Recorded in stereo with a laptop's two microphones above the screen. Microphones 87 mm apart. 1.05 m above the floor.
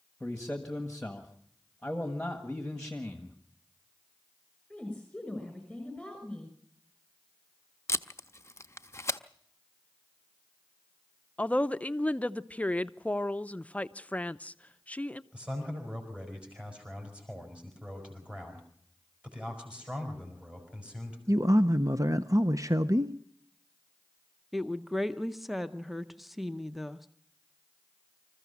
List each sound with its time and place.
0.2 s a man speaking: 10° left (ahead or behind), 1.6 m
4.7 s a woman speaking: 5° left (ahead or behind), 6 m
7.9 s tape being pulled: 30° left (ahead or behind), 0.6 m
11.4 s a woman speaking: 15° left (ahead or behind), 0.7 m
15.3 s a man speaking: 10° right (ahead or behind), 5 m
21.3 s a man speaking: 40° right (ahead or behind), 0.7 m
24.5 s a woman speaking: centre (ahead or behind), 0.7 m